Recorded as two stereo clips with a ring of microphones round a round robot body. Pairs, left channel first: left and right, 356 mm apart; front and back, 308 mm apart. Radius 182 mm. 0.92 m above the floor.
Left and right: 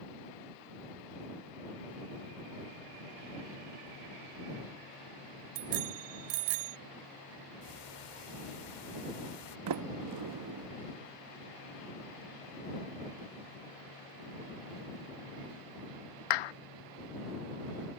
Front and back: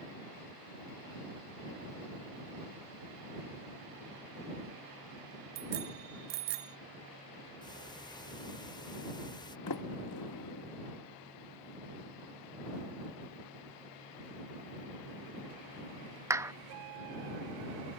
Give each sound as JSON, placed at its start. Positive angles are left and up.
{"t": 5.5, "sound": "a bicycle bell", "azimuth_deg": -125}
{"t": 7.6, "sound": "ticking", "azimuth_deg": 75}
{"t": 9.7, "sound": "a sliding door", "azimuth_deg": -45}
{"t": 16.3, "sound": "a clap", "azimuth_deg": 100}